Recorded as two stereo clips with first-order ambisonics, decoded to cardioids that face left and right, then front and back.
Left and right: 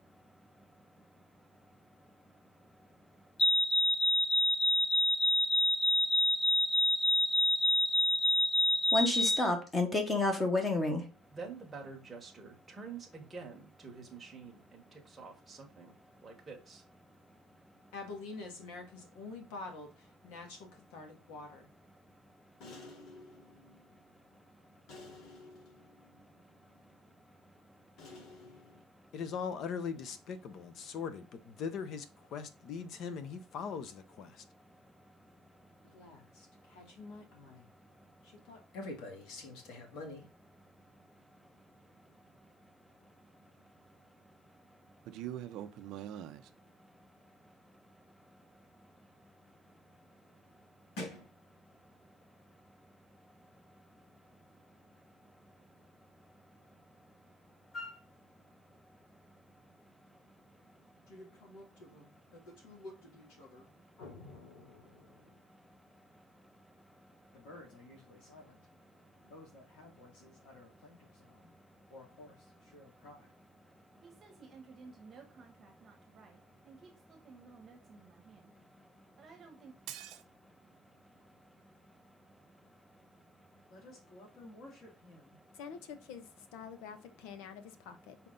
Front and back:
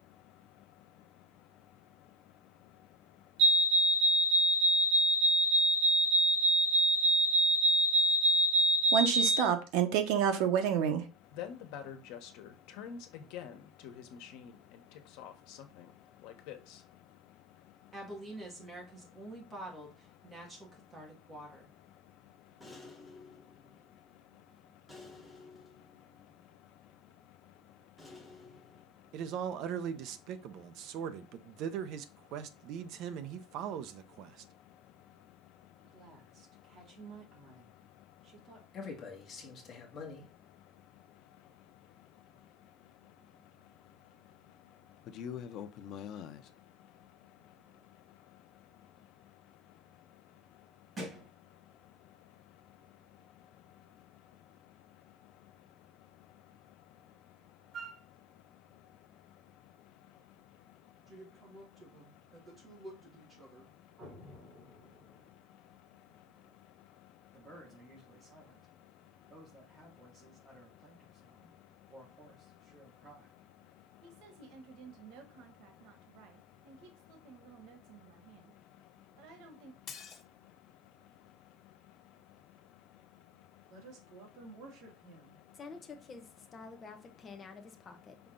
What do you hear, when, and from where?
3.4 s a fire alarm: 150° left, 1.6 m
8.9 s a woman speaking: 165° left, 1.2 m
11.3 s a woman speaking: 10° right, 1.3 m
17.9 s a woman speaking: 105° left, 2 m
22.6 s a rattle: 80° left, 1.3 m
29.1 s a man speaking: 140° left, 0.7 m
35.8 s a woman speaking: 120° left, 2.5 m
38.7 s a man speaking: 60° left, 1.9 m
45.0 s a man speaking: 45° right, 0.7 m
51.0 s a thud: 105° left, 3 m
57.7 s a flute: 140° left, 1.4 m
61.1 s a woman speaking: 115° left, 3 m
64.0 s an explosion: 110° left, 3.5 m
67.3 s a man speaking: 110° left, 2.5 m
74.0 s a woman speaking: 155° right, 1.1 m
79.9 s dishes clattering: 55° right, 0.9 m
83.7 s a woman speaking: 145° left, 2 m
85.5 s a woman speaking: 70° left, 0.9 m